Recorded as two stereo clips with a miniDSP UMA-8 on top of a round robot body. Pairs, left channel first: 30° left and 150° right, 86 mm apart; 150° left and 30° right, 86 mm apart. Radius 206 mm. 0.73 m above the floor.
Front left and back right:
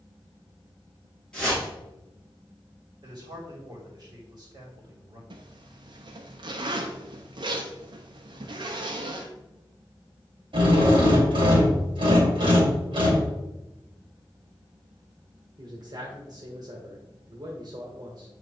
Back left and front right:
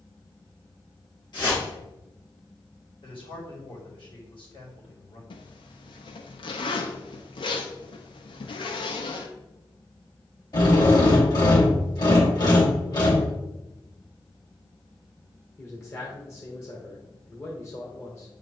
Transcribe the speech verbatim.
It is hardly more than a shapeless scaffolding of rubble. He was exactly the same as ever, and Wendy saw at once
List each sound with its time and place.
1.3 s a whoosh: 110° left, 3 m
3.0 s a man speaking: 170° left, 2.5 m
5.3 s a zipper: straight behind, 0.5 m
10.5 s a drill: 170° right, 2.5 m
15.6 s a man speaking: 160° right, 1.4 m